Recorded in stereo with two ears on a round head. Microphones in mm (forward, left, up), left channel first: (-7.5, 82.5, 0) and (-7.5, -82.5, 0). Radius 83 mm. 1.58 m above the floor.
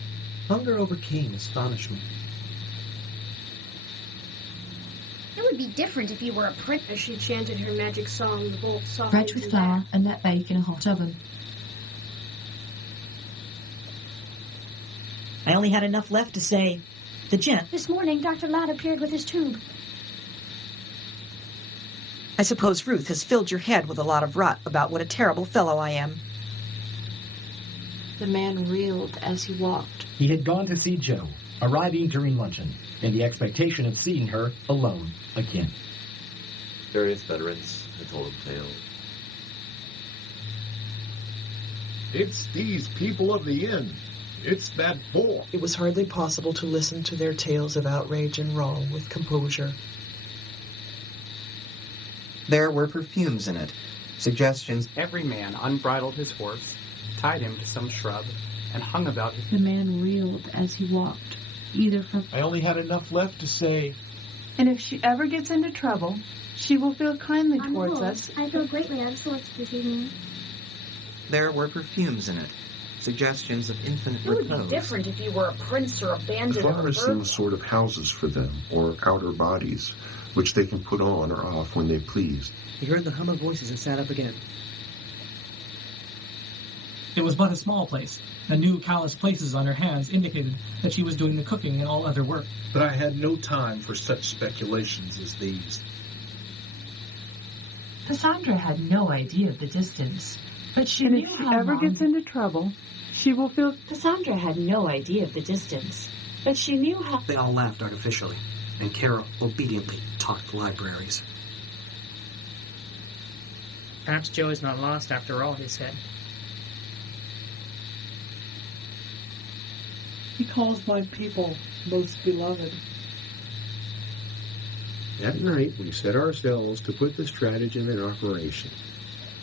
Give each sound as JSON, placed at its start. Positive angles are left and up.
{"t": 0.5, "sound": "a man speaking", "side_deg": 50, "distance_m": 0.6}
{"t": 5.4, "sound": "a woman speaking", "side_deg": -45, "distance_m": 0.6}
{"t": 6.9, "sound": "a woman speaking", "side_deg": -50, "distance_m": 0.7}
{"t": 9.1, "sound": "a woman speaking", "side_deg": 70, "distance_m": 1.3}
{"t": 15.5, "sound": "a man speaking", "side_deg": -40, "distance_m": 0.6}
{"t": 17.7, "sound": "a woman speaking", "side_deg": -5, "distance_m": 1.3}
{"t": 22.4, "sound": "a man speaking", "side_deg": 0, "distance_m": 0.5}
{"t": 28.2, "sound": "a woman speaking", "side_deg": 0, "distance_m": 1.2}
{"t": 30.2, "sound": "a man speaking", "side_deg": -5, "distance_m": 1.2}
{"t": 36.9, "sound": "a man speaking", "side_deg": 35, "distance_m": 0.7}
{"t": 42.1, "sound": "a man speaking", "side_deg": 75, "distance_m": 1.1}
{"t": 45.5, "sound": "a woman speaking", "side_deg": 0, "distance_m": 1.2}
{"t": 52.5, "sound": "a man speaking", "side_deg": 0, "distance_m": 1.3}
{"t": 55.0, "sound": "a man speaking", "side_deg": 10, "distance_m": 0.6}
{"t": 59.5, "sound": "a woman speaking", "side_deg": -65, "distance_m": 1.3}
{"t": 62.3, "sound": "a man speaking", "side_deg": 25, "distance_m": 0.8}
{"t": 64.6, "sound": "a woman speaking", "side_deg": -5, "distance_m": 1.0}
{"t": 67.6, "sound": "a woman speaking", "side_deg": -65, "distance_m": 1.4}
{"t": 71.3, "sound": "a man speaking", "side_deg": -60, "distance_m": 0.5}
{"t": 74.2, "sound": "a woman speaking", "side_deg": -15, "distance_m": 0.9}
{"t": 76.5, "sound": "a man speaking", "side_deg": -80, "distance_m": 1.0}
{"t": 82.8, "sound": "a man speaking", "side_deg": -50, "distance_m": 0.6}
{"t": 87.2, "sound": "a man speaking", "side_deg": -75, "distance_m": 1.5}
{"t": 92.7, "sound": "a man speaking", "side_deg": -65, "distance_m": 1.2}
{"t": 98.1, "sound": "a woman speaking", "side_deg": -75, "distance_m": 1.4}
{"t": 101.0, "sound": "a woman speaking", "side_deg": 10, "distance_m": 0.5}
{"t": 103.9, "sound": "a woman speaking", "side_deg": -40, "distance_m": 1.0}
{"t": 107.3, "sound": "a man speaking", "side_deg": -90, "distance_m": 0.8}
{"t": 114.1, "sound": "a man speaking", "side_deg": 60, "distance_m": 0.6}
{"t": 120.4, "sound": "a woman speaking", "side_deg": -35, "distance_m": 0.7}
{"t": 125.2, "sound": "a man speaking", "side_deg": 70, "distance_m": 1.0}